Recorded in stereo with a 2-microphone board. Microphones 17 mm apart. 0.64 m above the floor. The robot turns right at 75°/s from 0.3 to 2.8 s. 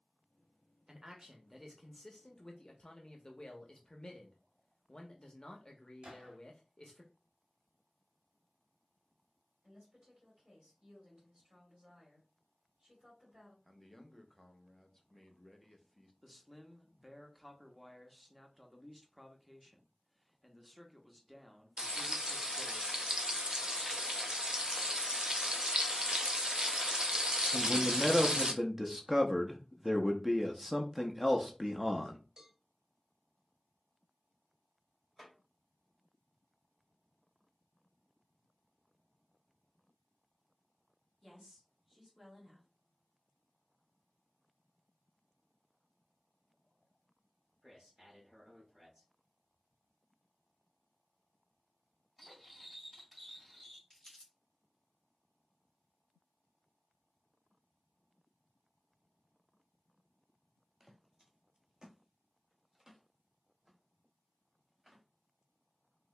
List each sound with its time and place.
0.9 s a man speaking: 70° right, 0.6 m; by 7.0 s 70° left, 0.6 m
6.0 s a gunshot: 85° right, 1.5 m
9.6 s a woman speaking: 55° right (ahead or behind), 1.9 m
13.7 s a man speaking: 25° left (ahead or behind), 0.6 m
16.2 s a man speaking: 5° right (ahead or behind), 0.6 m
21.8 s frying: 55° right (ahead or behind), 0.5 m
27.5 s a man speaking: 25° right (ahead or behind), 0.5 m
32.4 s a cowbell: 40° right (ahead or behind), 0.9 m
35.2 s a snare drum: 10° right (ahead or behind), 2.5 m
41.2 s a woman speaking: 35° right (ahead or behind), 1.3 m
47.6 s a man speaking: 35° right (ahead or behind), 0.9 m
52.2 s cutlery clinking: 5° right (ahead or behind), 2 m
53.9 s crumpling: 30° left (ahead or behind), 2 m
60.8 s footsteps: 25° right (ahead or behind), 0.9 m; by 65.0 s 20° right (ahead or behind), 2.5 m